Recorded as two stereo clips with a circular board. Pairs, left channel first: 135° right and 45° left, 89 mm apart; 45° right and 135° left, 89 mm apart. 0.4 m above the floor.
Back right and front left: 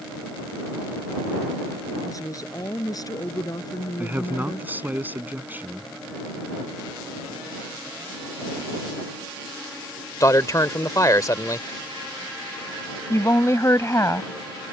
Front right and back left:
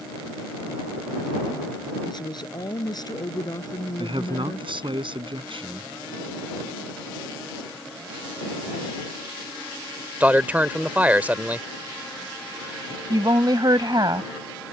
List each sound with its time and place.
2.0 s a woman speaking: 85° right; by 5.0 s 100° right
4.0 s a man speaking: 115° left
10.2 s a man speaking: 160° right
13.1 s a woman speaking: 170° left